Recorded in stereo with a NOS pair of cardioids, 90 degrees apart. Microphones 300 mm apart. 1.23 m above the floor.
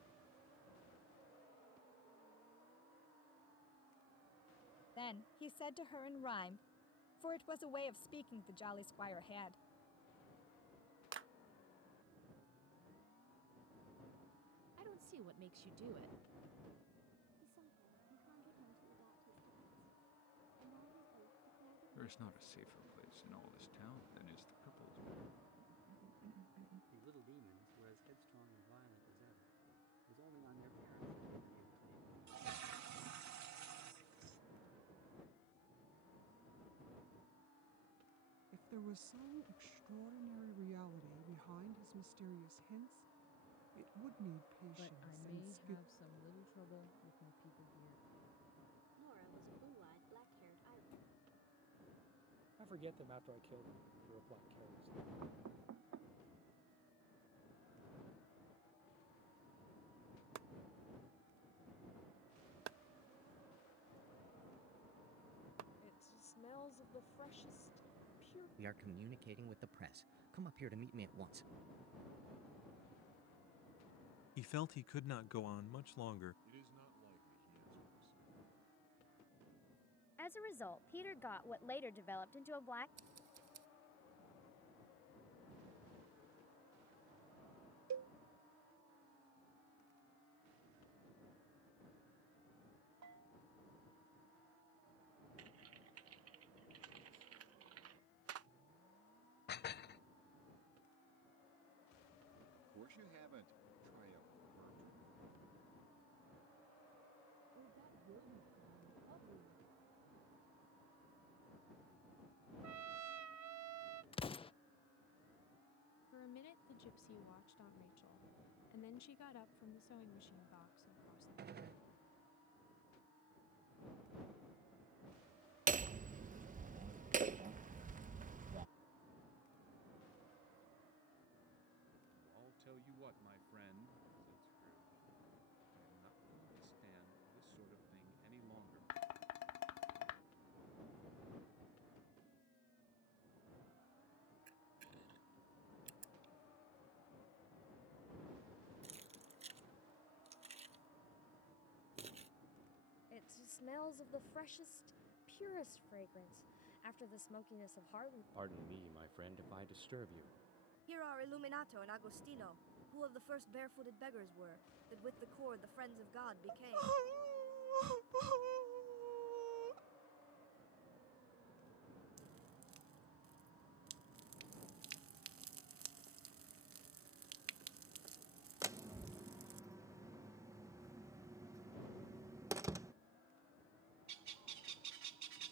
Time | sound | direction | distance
5.0 | a woman speaking | 15° left | ?
11.1 | a clap | 40° right | ?
14.8 | a woman speaking | 60° right | ?
17.4 | a woman speaking | 70° right | ?
21.9 | a man speaking | 65° left | ?
25.6 | a cough | 60° right | ?
26.9 | a man speaking | 65° right | ?
32.3 | a toilet flushing | 65° right | ?
38.5 | a woman speaking | 70° right | ?
44.8 | a woman speaking | 40° left | ?
49.0 | a woman speaking | 70° right | ?
50.9 | a squeak | 70° left | ?
52.6 | a man speaking | 20° right | ?
55.2 | knocking | 70° right | ?
60.4 | chopping | 70° right | ?
65.8 | a woman speaking | 20° left | ?
68.6 | a man speaking | 35° right | ?
74.4 | a man speaking | 60° left | ?
76.5 | a man speaking | 65° right | ?
80.2 | a woman speaking | 5° left | ?
83.0 | scissors | 60° right | ?
87.9 | a cowbell | 65° right | ?
93.0 | a bell | 60° right | ?
95.4 | typing on a keyboard | 50° right | ?
99.5 | dishes clattering | 35° left | ?
102.5 | a man speaking | 70° right | ?
107.5 | a woman speaking | 60° right | ?
112.6 | a trumpet | 65° right | ?
114.1 | an explosion | 20° left | ?
116.1 | a woman speaking | 65° left | ?
121.4 | a gunshot | 35° right | ?
125.7 | hammering | 25° right | ?
132.2 | a man speaking | 35° right | ?
138.9 | dishes clattering | 70° left | ?
144.5 | a camera shutter | 70° right | ?
148.8 | keys jangling | 20° right | ?
153.1 | a woman speaking | 25° left | ?
158.3 | a man speaking | 15° right | ?
160.9 | a woman speaking | 50° right | ?
166.5 | crying | 70° right | ?
172.2 | dripping | 45° right | ?
178.6 | a door slam | 10° right | ?
184.1 | a bird | 70° right | ?